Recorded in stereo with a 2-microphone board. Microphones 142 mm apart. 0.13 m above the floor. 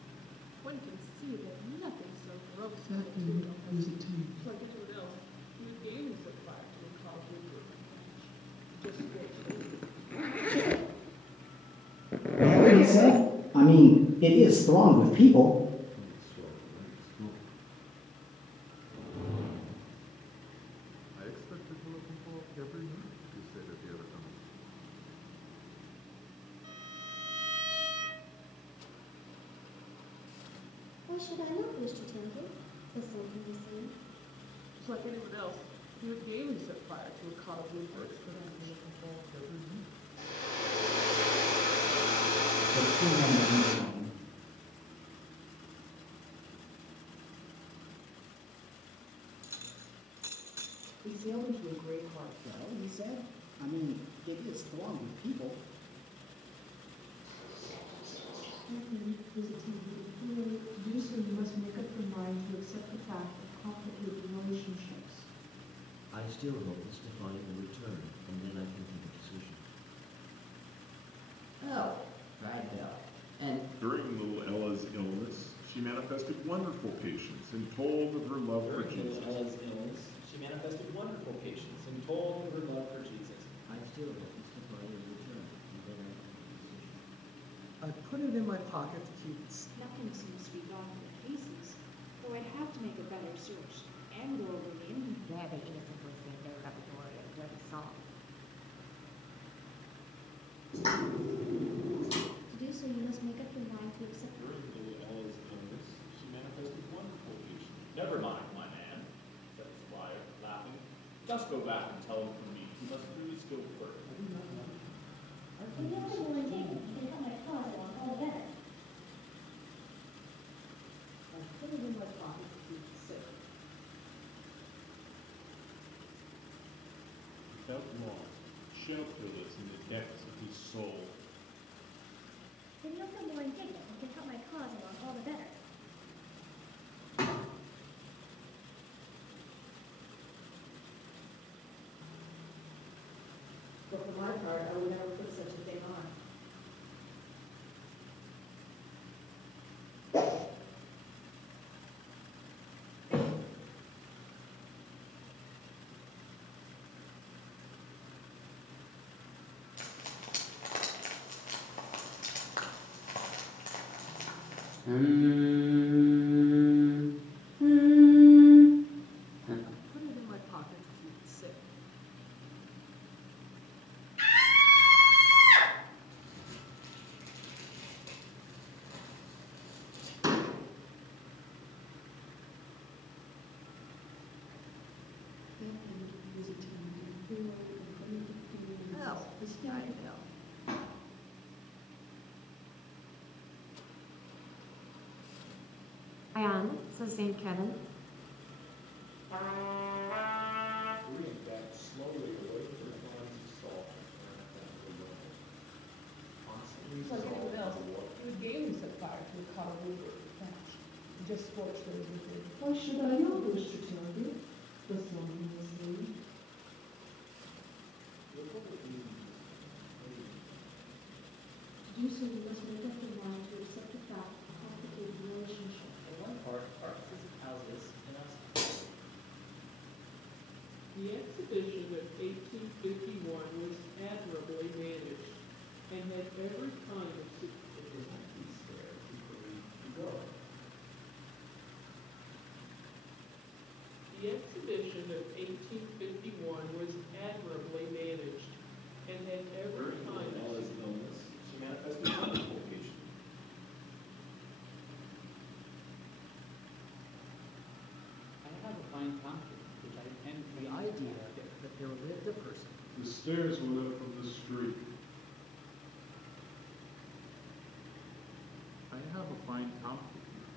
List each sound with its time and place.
0.6 s a woman speaking: 30° right (ahead or behind), 1.2 m
2.9 s a woman speaking: 25° right (ahead or behind), 1.3 m
4.4 s a woman speaking: 35° left (ahead or behind), 1.9 m
8.8 s a zipper: 10° left (ahead or behind), 1.0 m
12.4 s a man speaking: 50° left (ahead or behind), 3 m
16.0 s a man speaking: 60° left (ahead or behind), 2.5 m
18.9 s a whoosh: 15° left (ahead or behind), 5 m
21.2 s a man speaking: 10° left (ahead or behind), 1.1 m
26.6 s a violin: 30° right (ahead or behind), 1.4 m
31.1 s a woman speaking: 70° left (ahead or behind), 4 m
34.8 s a woman speaking: 30° right (ahead or behind), 1.5 m
37.9 s a man speaking: 30° right (ahead or behind), 2.5 m
40.2 s a hair dryer: 75° left (ahead or behind), 4.5 m
42.7 s a man speaking: 15° left (ahead or behind), 3 m
49.4 s a clink: 20° right (ahead or behind), 0.6 m
51.0 s a woman speaking: 15° right (ahead or behind), 3.5 m
52.4 s a man speaking: 30° right (ahead or behind), 1.5 m
57.2 s whispering: 55° left (ahead or behind), 3 m
58.7 s a woman speaking: 65° left (ahead or behind), 3.5 m
60.7 s a woman speaking: 5° right (ahead or behind), 7.5 m
66.1 s a man speaking: 15° left (ahead or behind), 1.9 m
71.6 s a woman speaking: 35° right (ahead or behind), 2 m
73.8 s a man speaking: 20° right (ahead or behind), 1.7 m
78.7 s a man speaking: 60° left (ahead or behind), 4.5 m
83.7 s a man speaking: 20° right (ahead or behind), 1.5 m
87.8 s a man speaking: 25° right (ahead or behind), 1.3 m
89.8 s a woman speaking: 40° right (ahead or behind), 1.5 m
95.3 s a woman speaking: 10° left (ahead or behind), 1.3 m
100.7 s a pop: 50° left (ahead or behind), 6 m
102.5 s a woman speaking: 60° left (ahead or behind), 2.5 m
104.4 s a man speaking: 45° left (ahead or behind), 3.5 m
107.9 s a man speaking: 65° left (ahead or behind), 4 m
114.1 s a man speaking: 15° left (ahead or behind), 4 m
115.8 s a woman speaking: 45° left (ahead or behind), 3.5 m
121.3 s a man speaking: 55° left (ahead or behind), 2 m
127.5 s a man speaking: 40° left (ahead or behind), 2.5 m
132.8 s a woman speaking: 15° right (ahead or behind), 1.9 m
137.2 s a thud: 25° left (ahead or behind), 6.5 m
143.9 s a woman speaking: 65° left (ahead or behind), 5 m
150.1 s a whoosh: 20° left (ahead or behind), 1.5 m
153.1 s a thud: 15° left (ahead or behind), 3 m
159.8 s frying: 70° left (ahead or behind), 3 m
164.8 s singing: 10° right (ahead or behind), 3 m
169.7 s a man speaking: 25° left (ahead or behind), 1.2 m
174.2 s a scream: 55° left (ahead or behind), 3 m
176.1 s a crack: 25° left (ahead or behind), 4 m
180.2 s a door slam: 25° right (ahead or behind), 0.9 m
185.6 s a woman speaking: 70° left (ahead or behind), 4 m
188.9 s a woman speaking: 20° right (ahead or behind), 1.1 m
190.7 s a thud: 50° left (ahead or behind), 6 m
196.3 s a woman speaking: 15° right (ahead or behind), 1.1 m
199.3 s a trumpet: 65° left (ahead or behind), 3.5 m
201.1 s a man speaking: 50° left (ahead or behind), 6.5 m
202.8 s a man speaking: 45° left (ahead or behind), 5 m
207.0 s a woman speaking: 25° left (ahead or behind), 2.5 m
212.6 s a woman speaking: 40° left (ahead or behind), 4 m
218.3 s a man speaking: 75° left (ahead or behind), 5.5 m
221.8 s a woman speaking: 40° left (ahead or behind), 2.5 m
226.0 s a man speaking: 50° left (ahead or behind), 4.5 m
228.6 s breaking glass: 35° left (ahead or behind), 5.5 m
230.9 s a woman speaking: 50° left (ahead or behind), 1.7 m
237.8 s a man speaking: centre (ahead or behind), 6.5 m
244.1 s a woman speaking: 15° right (ahead or behind), 3.5 m
249.8 s a man speaking: 25° left (ahead or behind), 7 m
252.0 s a cough: 25° right (ahead or behind), 2 m
258.4 s a man speaking: 10° left (ahead or behind), 2 m
260.5 s a man speaking: 20° left (ahead or behind), 1.2 m
262.9 s a man speaking: 35° left (ahead or behind), 5 m
268.9 s a man speaking: 30° right (ahead or behind), 1.2 m